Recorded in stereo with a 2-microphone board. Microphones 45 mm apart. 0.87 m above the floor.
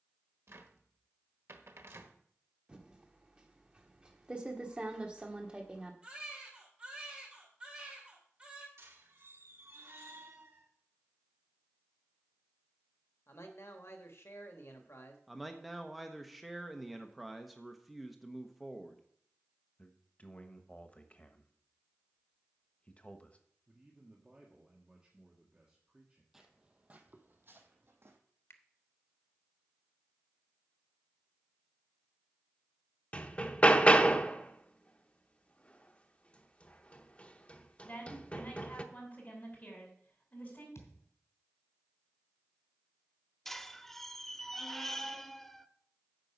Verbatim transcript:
This is the sound of someone typing up. I might now either share in the enterprise. I might now either share in the enterprise or refuse to move forward. They're doing all they can. He told us. But even the Bible and much more the best preaching. Then the nightcap once again appeared, and the same...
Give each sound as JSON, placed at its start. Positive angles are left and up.
{"t": 0.5, "sound": "a cupboard door", "side_deg": -75, "distance_m": 1.3}
{"t": 2.7, "sound": "typing on a keyboard", "side_deg": -25, "distance_m": 1.4}
{"t": 6.0, "sound": "a baby crying", "side_deg": -25, "distance_m": 3.0}
{"t": 8.8, "sound": "a squeak", "side_deg": -65, "distance_m": 1.8}
{"t": 13.3, "sound": "a man speaking", "side_deg": 65, "distance_m": 1.3}
{"t": 15.3, "sound": "a man speaking", "side_deg": -5, "distance_m": 0.9}
{"t": 19.8, "sound": "a man speaking", "side_deg": 30, "distance_m": 1.1}
{"t": 23.7, "sound": "a man speaking", "side_deg": -25, "distance_m": 1.8}
{"t": 26.3, "sound": "footsteps", "side_deg": -10, "distance_m": 1.3}
{"t": 28.5, "sound": "a finger snap", "side_deg": 75, "distance_m": 1.2}
{"t": 33.1, "sound": "hammering", "side_deg": 25, "distance_m": 0.8}
{"t": 37.8, "sound": "a woman speaking", "side_deg": 30, "distance_m": 6.0}
{"t": 40.8, "sound": "a thud", "side_deg": 85, "distance_m": 2.5}
{"t": 43.5, "sound": "a squeak", "side_deg": 10, "distance_m": 0.6}